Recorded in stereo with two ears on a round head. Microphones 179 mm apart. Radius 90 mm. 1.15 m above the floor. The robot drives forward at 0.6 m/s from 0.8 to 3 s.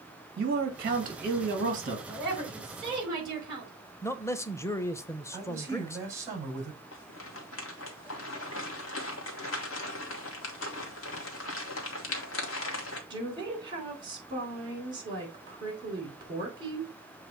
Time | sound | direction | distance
0.4 | a man speaking | 50° right (ahead or behind) | 2 m
2.1 | a woman speaking | 25° right (ahead or behind) | 4.5 m
4.0 | a man speaking | 15° left (ahead or behind) | 0.5 m
5.3 | a man speaking | 15° right (ahead or behind) | 4.5 m
6.9 | a rattle | 70° left (ahead or behind) | 1.4 m
13.1 | a woman speaking | 25° right (ahead or behind) | 4 m